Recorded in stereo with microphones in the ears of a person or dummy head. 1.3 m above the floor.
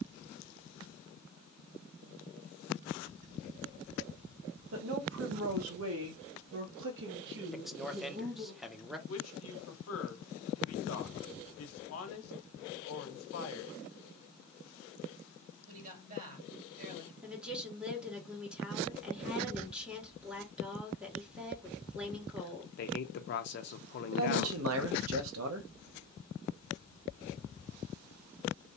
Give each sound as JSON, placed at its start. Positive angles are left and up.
{"t": 4.7, "sound": "a woman speaking", "side_deg": -60, "distance_m": 1.3}
{"t": 7.5, "sound": "a man speaking", "side_deg": -5, "distance_m": 0.5}
{"t": 9.1, "sound": "a man speaking", "side_deg": 80, "distance_m": 1.1}
{"t": 15.7, "sound": "a woman speaking", "side_deg": -50, "distance_m": 2.5}
{"t": 17.2, "sound": "a woman speaking", "side_deg": -10, "distance_m": 1.9}
{"t": 22.8, "sound": "a man speaking", "side_deg": 55, "distance_m": 0.6}
{"t": 24.1, "sound": "a man speaking", "side_deg": -90, "distance_m": 0.9}